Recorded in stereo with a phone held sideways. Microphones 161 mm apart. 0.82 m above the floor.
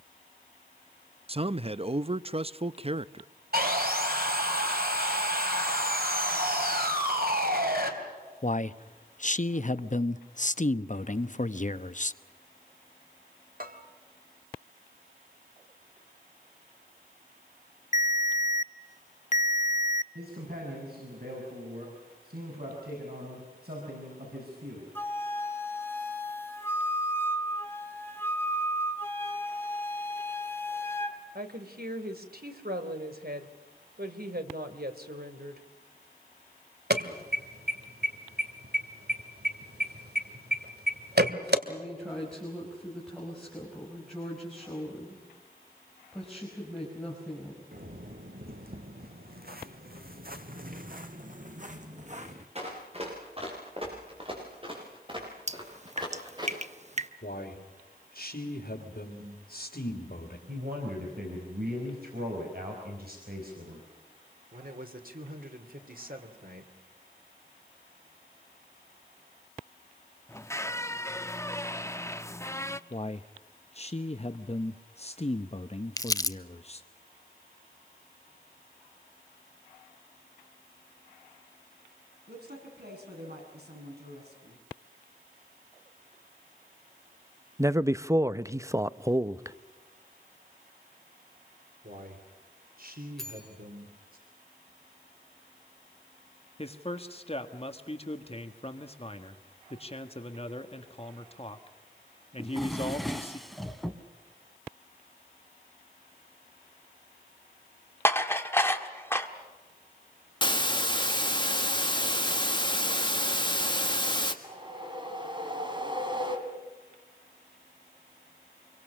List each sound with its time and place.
1.3 s a man speaking: 35° right (ahead or behind), 0.5 m
3.5 s sawing: 70° right (ahead or behind), 3 m
8.4 s a man speaking: 50° left (ahead or behind), 0.8 m
13.6 s a bell: 65° right (ahead or behind), 2.5 m
17.9 s a ringtone: 50° left (ahead or behind), 0.6 m
20.1 s a man speaking: 75° right (ahead or behind), 7 m
24.9 s a flute: 15° left (ahead or behind), 2.5 m
31.4 s a woman speaking: 70° right (ahead or behind), 3 m
36.9 s an alarm: 85° right, 1.9 m
41.7 s a woman speaking: 5° left (ahead or behind), 5.5 m
47.7 s footsteps: 65° right (ahead or behind), 2.5 m; by 52.5 s 45° right (ahead or behind), 2.5 m
52.5 s running footsteps: 40° right (ahead or behind), 9 m; by 56.5 s 25° right (ahead or behind), 8 m
55.5 s dripping: 45° right (ahead or behind), 0.9 m
57.2 s a man speaking: 75° left (ahead or behind), 3 m
60.5 s a man speaking: 70° right (ahead or behind), 5 m
64.5 s a man speaking: 65° right (ahead or behind), 3 m
70.3 s a squeak: 15° left (ahead or behind), 0.6 m
72.9 s a man speaking: 40° left (ahead or behind), 0.7 m
76.0 s crumpling: 20° left (ahead or behind), 0.6 m
82.3 s a woman speaking: 85° right, 7.5 m
87.6 s a man speaking: 20° right (ahead or behind), 0.5 m
91.8 s a man speaking: 65° right (ahead or behind), 3.5 m
93.2 s a bell: 5° left (ahead or behind), 8.5 m
96.6 s a man speaking: 40° left (ahead or behind), 1.4 m
102.4 s a drawer: centre (ahead or behind), 1.5 m
108.0 s dishes clattering: 15° left (ahead or behind), 1.5 m
110.4 s a hiss: 30° left (ahead or behind), 1.7 m
114.4 s a whoosh: 30° right (ahead or behind), 3 m